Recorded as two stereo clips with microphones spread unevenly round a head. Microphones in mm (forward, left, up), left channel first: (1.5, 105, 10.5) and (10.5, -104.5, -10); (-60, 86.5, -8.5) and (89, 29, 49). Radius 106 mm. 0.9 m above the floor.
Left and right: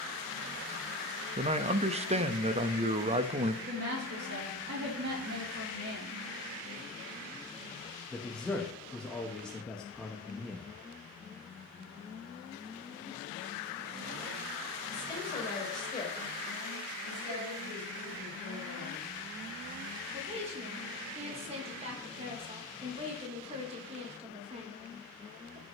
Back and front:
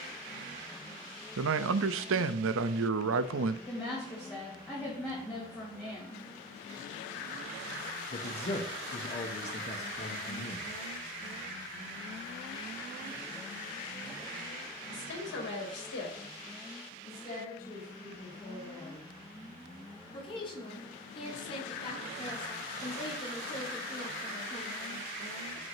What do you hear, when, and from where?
1.4 s a man speaking: 30° right, 0.7 m
3.7 s a woman speaking: 130° right, 3 m
8.1 s a man speaking: straight behind, 1.0 m
14.9 s a woman speaking: 165° left, 3 m
17.0 s a woman speaking: 150° right, 5.5 m
20.1 s a woman speaking: 145° right, 2 m